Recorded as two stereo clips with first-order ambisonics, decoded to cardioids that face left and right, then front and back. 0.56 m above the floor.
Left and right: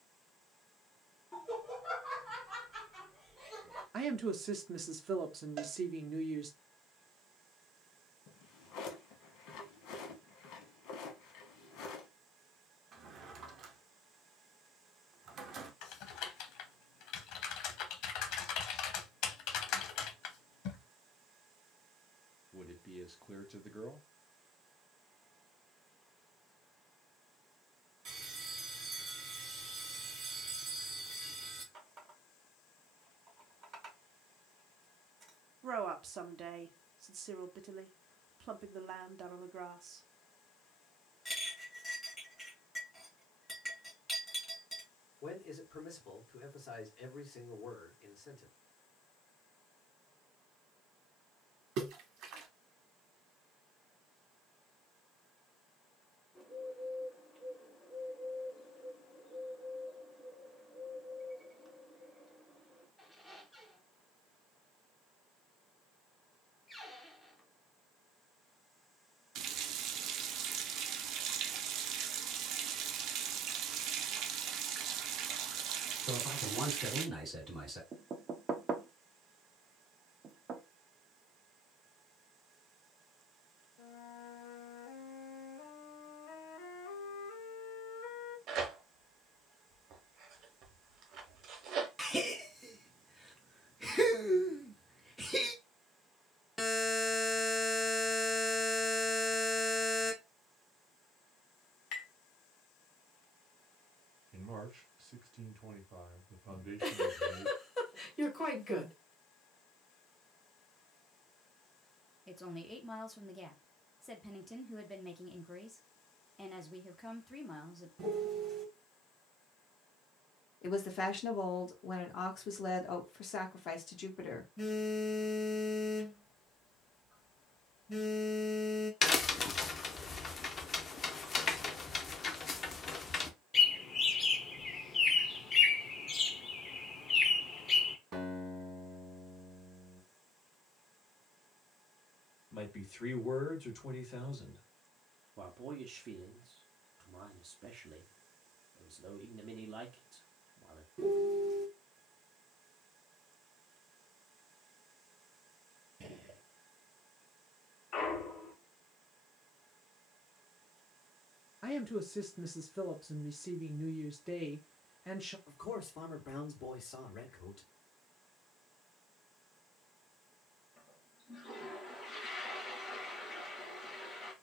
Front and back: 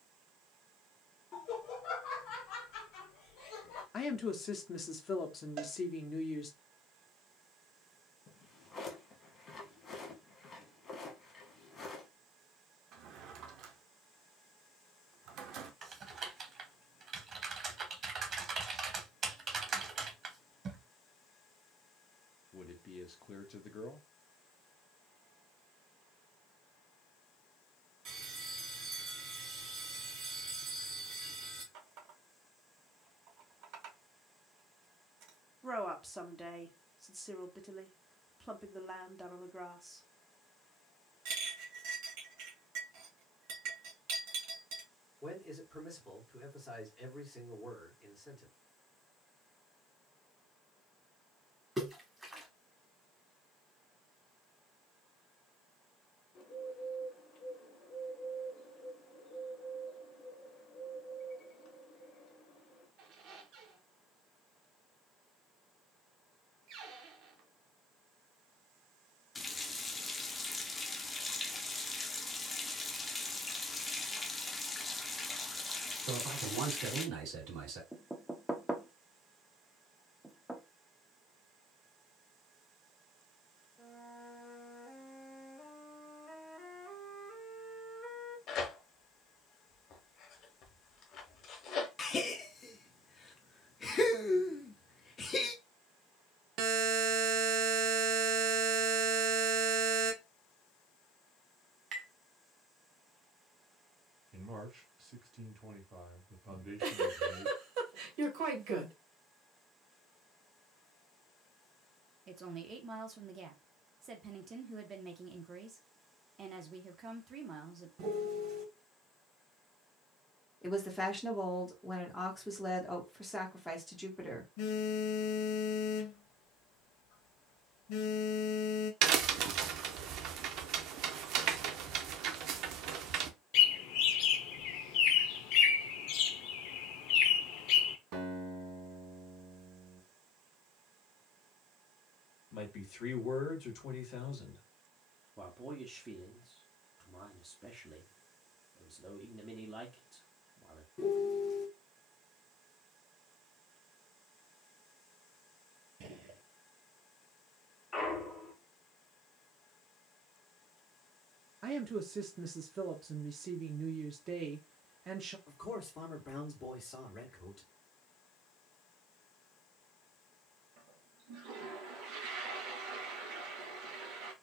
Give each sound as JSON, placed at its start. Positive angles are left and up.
{"t": 1.3, "sound": "laughter", "azimuth_deg": 15, "distance_m": 0.6}
{"t": 3.9, "sound": "a woman speaking", "azimuth_deg": -45, "distance_m": 0.8}
{"t": 5.6, "sound": "a cowbell", "azimuth_deg": -140, "distance_m": 0.6}
{"t": 8.3, "sound": "a drawer", "azimuth_deg": 65, "distance_m": 1.1}
{"t": 12.9, "sound": "a drawer", "azimuth_deg": -145, "distance_m": 0.7}
{"t": 15.8, "sound": "typing on a keyboard", "azimuth_deg": 120, "distance_m": 0.8}
{"t": 22.5, "sound": "a man speaking", "azimuth_deg": -5, "distance_m": 0.6}
{"t": 28.1, "sound": "a bell", "azimuth_deg": -140, "distance_m": 1.7}
{"t": 31.7, "sound": "a running tap", "azimuth_deg": -155, "distance_m": 2.0}
{"t": 35.6, "sound": "a woman speaking", "azimuth_deg": -95, "distance_m": 0.8}
{"t": 41.2, "sound": "a clink", "azimuth_deg": 175, "distance_m": 1.8}
{"t": 45.2, "sound": "a man speaking", "azimuth_deg": 85, "distance_m": 1.6}
{"t": 51.8, "sound": "a splash", "azimuth_deg": -100, "distance_m": 1.2}
{"t": 56.4, "sound": "a bird", "azimuth_deg": -10, "distance_m": 1.6}
{"t": 63.0, "sound": "a squeak", "azimuth_deg": 170, "distance_m": 1.0}
{"t": 69.3, "sound": "a running tap", "azimuth_deg": -75, "distance_m": 0.5}
{"t": 76.1, "sound": "a man speaking", "azimuth_deg": -170, "distance_m": 2.0}
{"t": 77.9, "sound": "knocking", "azimuth_deg": -95, "distance_m": 0.6}
{"t": 83.8, "sound": "a flute", "azimuth_deg": 95, "distance_m": 0.8}
{"t": 88.5, "sound": "tearing paper", "azimuth_deg": -45, "distance_m": 0.9}
{"t": 92.0, "sound": "a gasp", "azimuth_deg": 0, "distance_m": 0.8}
{"t": 96.6, "sound": "a buzzer", "azimuth_deg": 175, "distance_m": 0.8}
{"t": 101.9, "sound": "tapping", "azimuth_deg": 135, "distance_m": 1.2}
{"t": 104.3, "sound": "a man speaking", "azimuth_deg": -130, "distance_m": 1.5}
{"t": 106.5, "sound": "a giggle", "azimuth_deg": 165, "distance_m": 2.0}
{"t": 112.3, "sound": "a woman speaking", "azimuth_deg": 165, "distance_m": 0.9}
{"t": 118.0, "sound": "a piano", "azimuth_deg": -150, "distance_m": 2.5}
{"t": 120.6, "sound": "a woman speaking", "azimuth_deg": 85, "distance_m": 1.1}
{"t": 124.6, "sound": "a phone buzzing", "azimuth_deg": 20, "distance_m": 0.7}
{"t": 129.0, "sound": "a crack", "azimuth_deg": 155, "distance_m": 0.6}
{"t": 133.5, "sound": "a bird", "azimuth_deg": 25, "distance_m": 0.6}
{"t": 138.1, "sound": "a guitar", "azimuth_deg": -150, "distance_m": 1.7}
{"t": 142.5, "sound": "a man speaking", "azimuth_deg": 35, "distance_m": 1.7}
{"t": 145.4, "sound": "a man speaking", "azimuth_deg": -110, "distance_m": 0.8}
{"t": 151.0, "sound": "a piano", "azimuth_deg": -40, "distance_m": 0.9}
{"t": 156.0, "sound": "a gunshot", "azimuth_deg": -150, "distance_m": 1.9}
{"t": 157.9, "sound": "a clunk", "azimuth_deg": 70, "distance_m": 1.6}
{"t": 161.6, "sound": "a woman speaking", "azimuth_deg": 170, "distance_m": 0.6}
{"t": 165.5, "sound": "a man speaking", "azimuth_deg": 50, "distance_m": 1.8}
{"t": 170.8, "sound": "a toilet flushing", "azimuth_deg": 160, "distance_m": 2.0}